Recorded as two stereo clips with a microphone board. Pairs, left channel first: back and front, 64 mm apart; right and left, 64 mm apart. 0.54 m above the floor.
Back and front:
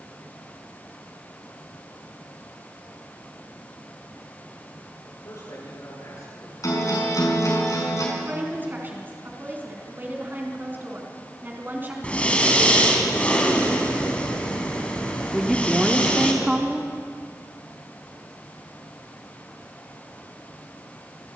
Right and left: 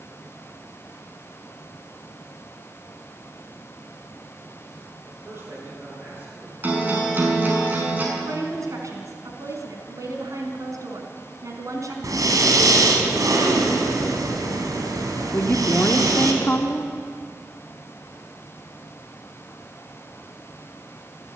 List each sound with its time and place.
5.1 s a man speaking: 145° left, 9.5 m; by 7.2 s 155° left, 8 m
6.6 s a guitar: 150° left, 5.5 m
8.2 s a woman speaking: 60° left, 4.5 m
12.0 s breathing: 110° left, 3.5 m
15.3 s a woman speaking: 70° right, 1.4 m